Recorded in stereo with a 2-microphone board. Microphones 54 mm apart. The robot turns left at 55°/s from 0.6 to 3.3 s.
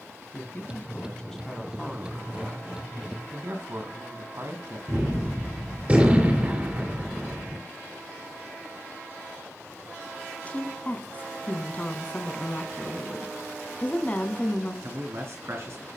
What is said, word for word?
These people collectors had a hard work, and therefore I kept He asked, Tom somewhat oracularly, is a man bringing up something less precious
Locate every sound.
0.3 s a man speaking: 55° left, 1.9 m; by 4.8 s 95° right, 1.9 m
4.9 s a gunshot: 25° right (ahead or behind), 2.5 m
10.4 s a woman speaking: 25° left (ahead or behind), 1.5 m
14.8 s a man speaking: 55° right (ahead or behind), 3 m